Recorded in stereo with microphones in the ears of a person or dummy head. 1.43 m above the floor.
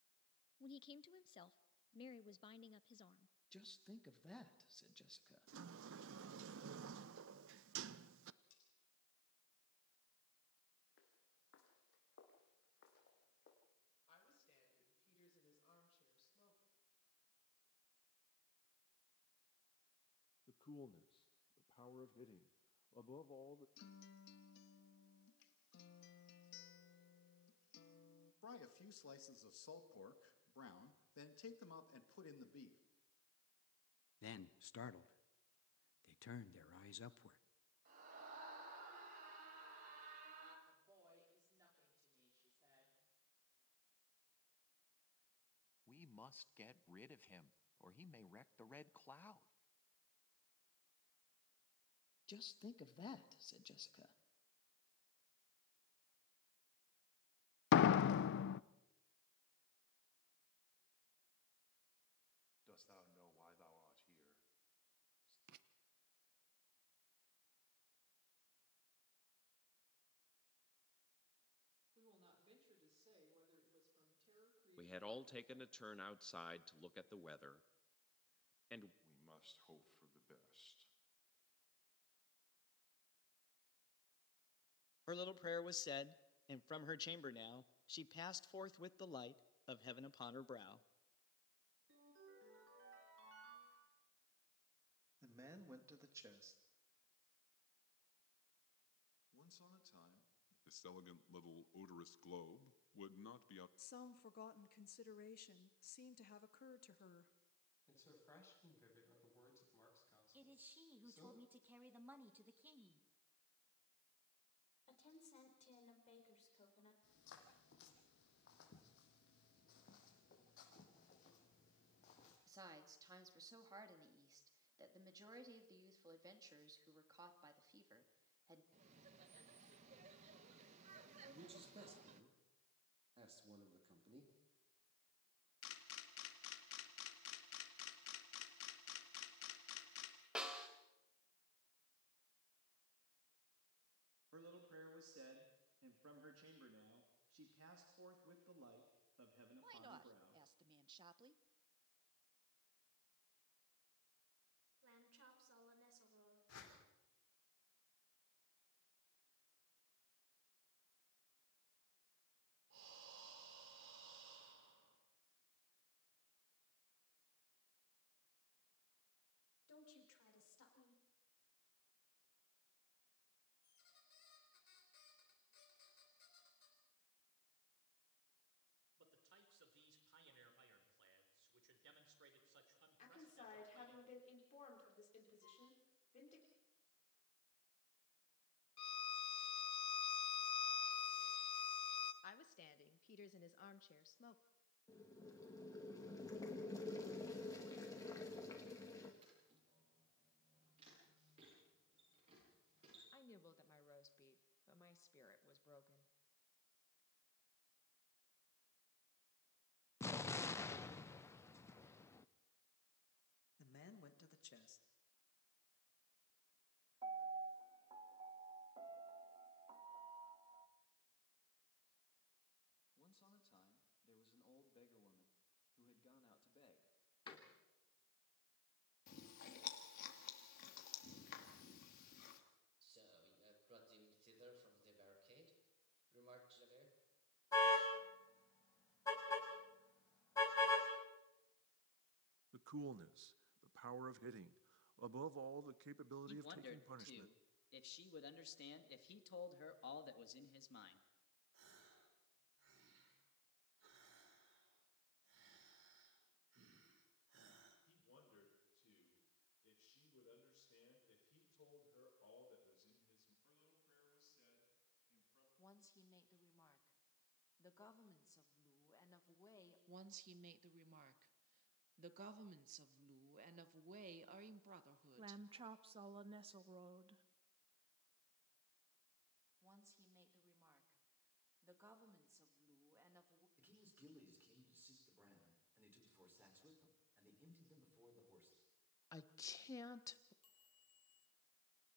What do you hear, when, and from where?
0.6 s a woman speaking: 30° left (ahead or behind), 0.5 m
3.5 s a man speaking: 5° left (ahead or behind), 1.5 m
5.5 s a sliding door: 75° right (ahead or behind), 0.7 m
8.5 s cutlery clinking: 85° left, 5.5 m
11.0 s footsteps: 70° left (ahead or behind), 4 m; by 13.6 s 45° left (ahead or behind), 4 m
14.1 s a woman speaking: 35° left (ahead or behind), 7.5 m
20.5 s a man speaking: 30° left (ahead or behind), 0.7 m
23.8 s a guitar: 60° left (ahead or behind), 1.6 m
28.4 s a man speaking: 85° left, 2 m
34.2 s a man speaking: 65° left (ahead or behind), 0.8 m
37.9 s a scream: 50° right (ahead or behind), 7.5 m
40.7 s a woman speaking: 20° right (ahead or behind), 4.5 m
45.9 s a man speaking: 10° left (ahead or behind), 0.6 m
52.3 s a man speaking: 25° left (ahead or behind), 1.4 m
57.7 s a door slam: 60° left (ahead or behind), 0.5 m
62.7 s a man speaking: 5° left (ahead or behind), 2.5 m
65.5 s writing: 55° right (ahead or behind), 1.0 m
72.0 s a woman speaking: 35° right (ahead or behind), 4.5 m
74.8 s a man speaking: 5° left (ahead or behind), 0.6 m
79.0 s a man speaking: centre (ahead or behind), 1.9 m
85.1 s a man speaking: 25° left (ahead or behind), 0.6 m
91.9 s a ringtone: 70° right (ahead or behind), 8.5 m
95.2 s a man speaking: 15° right (ahead or behind), 2.5 m
99.3 s a man speaking: 80° left, 2.5 m
100.7 s a man speaking: 75° left (ahead or behind), 0.9 m
103.8 s a woman speaking: 50° left (ahead or behind), 1.2 m
107.9 s a man speaking: 15° left (ahead or behind), 8 m
110.3 s a man speaking: 10° right (ahead or behind), 2 m
114.9 s a woman speaking: 40° left (ahead or behind), 4.5 m
117.0 s footsteps: 70° left (ahead or behind), 4 m; by 122.4 s 40° left (ahead or behind), 5 m
122.5 s a woman speaking: 20° right (ahead or behind), 2.5 m
128.7 s laughter: 40° right (ahead or behind), 1.5 m
131.2 s a man speaking: 35° right (ahead or behind), 3 m
135.6 s a camera shutter: 80° left, 2.5 m
140.3 s a snare drum: 5° right (ahead or behind), 2.5 m
144.3 s a man speaking: 90° right, 2.5 m
149.6 s a woman speaking: 25° right (ahead or behind), 1.0 m
154.8 s a woman speaking: 85° right, 4.5 m
156.5 s a whoosh: 85° left, 5.5 m
162.7 s breathing: 70° right (ahead or behind), 4.5 m
169.7 s a woman speaking: 80° left, 5.5 m
173.6 s a squeak: 60° left (ahead or behind), 3.5 m
179.0 s a man speaking: 70° right (ahead or behind), 4 m
183.0 s a woman speaking: 40° left (ahead or behind), 4 m
185.4 s a violin: 60° left (ahead or behind), 8.5 m
188.8 s a violin: 30° left (ahead or behind), 1.2 m
192.2 s a woman speaking: 50° left (ahead or behind), 0.9 m
194.9 s boiling: 20° left (ahead or behind), 2.5 m
199.2 s footsteps: 35° right (ahead or behind), 8 m
203.1 s a woman speaking: 20° left (ahead or behind), 1.6 m
210.0 s an explosion: 15° left (ahead or behind), 0.6 m
213.6 s a man speaking: 60° left (ahead or behind), 1.7 m
217.0 s a piano: 30° right (ahead or behind), 2.5 m
223.0 s a man speaking: 30° left (ahead or behind), 2.5 m
227.3 s a door slam: 25° left (ahead or behind), 3 m
229.1 s chewing: 55° left (ahead or behind), 2.5 m
232.8 s a man speaking: 35° right (ahead or behind), 6 m
237.5 s a car horn: 20° left (ahead or behind), 4.5 m
242.5 s a man speaking: 70° right (ahead or behind), 0.7 m
246.3 s a man speaking: 65° left (ahead or behind), 2 m
251.5 s a gasp: 75° right (ahead or behind), 4.5 m
257.9 s a man speaking: 70° left (ahead or behind), 5 m
263.4 s a man speaking: 60° left (ahead or behind), 9.5 m
265.6 s a woman speaking: 15° left (ahead or behind), 1.8 m
269.9 s a woman speaking: 45° right (ahead or behind), 1.3 m
275.2 s a woman speaking: 35° right (ahead or behind), 1.0 m
279.6 s a woman speaking: 10° right (ahead or behind), 2.5 m
283.6 s a man speaking: 10° right (ahead or behind), 5.5 m
289.1 s a woman speaking: 20° left (ahead or behind), 1.1 m
290.4 s a chime: 30° left (ahead or behind), 1.5 m